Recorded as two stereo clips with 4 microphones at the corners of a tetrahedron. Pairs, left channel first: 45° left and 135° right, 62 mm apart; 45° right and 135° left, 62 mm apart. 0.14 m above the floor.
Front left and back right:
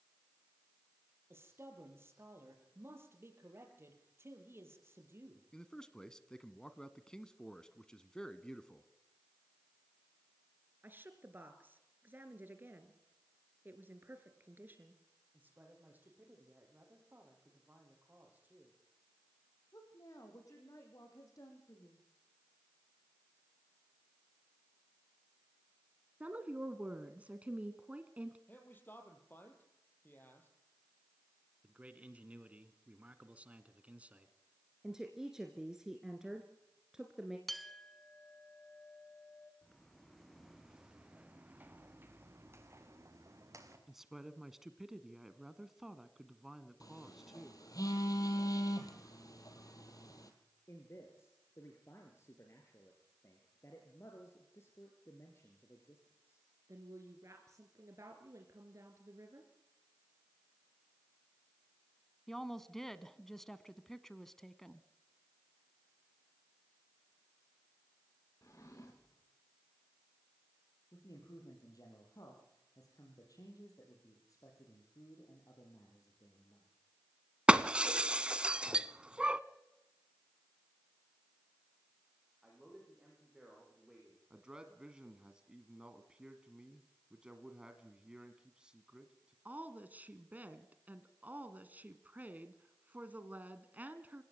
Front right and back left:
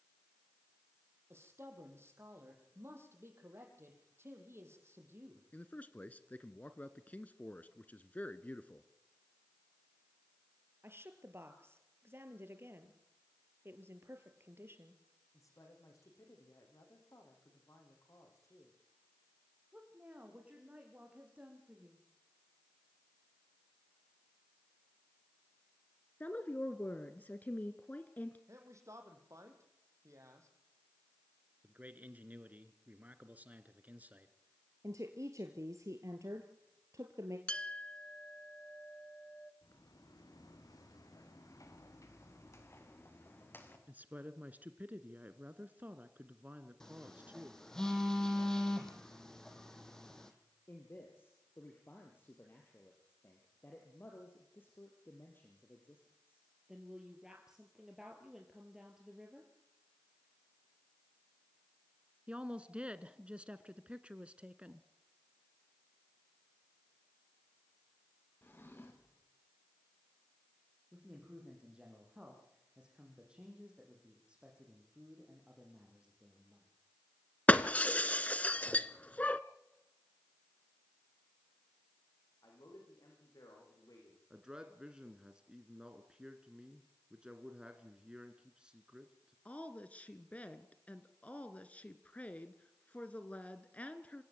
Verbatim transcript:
A stubborn scholar must be corrected till he is subdued. In the first place, they can walk about the king's forest, which is very beautiful. I shook the box, examined it again. It was in perfect condition. In spite of my stupidity, I rather thought I could divine the cause, too. Look now what your night walk has done for you. Some of your words are to me quite empty. Can't we stop and fight? He asked. With great ingenuity, remarkable scientific insight. Into each of these he entered, took the mix. In spite of my stupidity, I rather thought I could divine the cause, too. In this, the refined supernaturalists think that it muddles disparate dimensions of existence. Then will you wrap something about you and come down to the river? He almost did, just after the picture was taken. With the improvement in general health has come the changes that would be expected in food and other matters of daily life. I loaded the empty barrel and waited. A dread vision has even now appeared to me, which I would have you hear and keep secret. All that she begged and all that she prayed for the lad and her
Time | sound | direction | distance
1.3 | a man speaking | straight behind | 4.5 m
5.5 | a man speaking | 20° right | 1.2 m
10.8 | a woman speaking | 175° left | 3 m
15.3 | a woman speaking | 75° right | 7.5 m
19.7 | a woman speaking | 70° left | 7 m
26.2 | a woman speaking | 85° right | 1.3 m
28.5 | a man speaking | 100° left | 4.5 m
31.6 | a man speaking | 175° left | 1.8 m
34.8 | a woman speaking | 145° left | 1.9 m
37.5 | a clink | 40° right | 0.8 m
39.6 | footsteps | 35° right | 4.5 m
43.9 | a woman speaking | 145° left | 1.1 m
46.8 | a phone buzzing | 35° left | 2.5 m
50.7 | a man speaking | 5° left | 4 m
56.7 | a woman speaking | 145° right | 2.5 m
62.3 | a woman speaking | 120° left | 1.1 m
68.4 | a drawer | 10° left | 4.5 m
70.9 | a man speaking | 60° left | 5.5 m
77.5 | breaking glass | 80° right | 0.8 m
82.4 | a man speaking | 50° right | 9.5 m
84.3 | a man speaking | straight behind | 1.7 m
89.5 | a woman speaking | 95° right | 1.7 m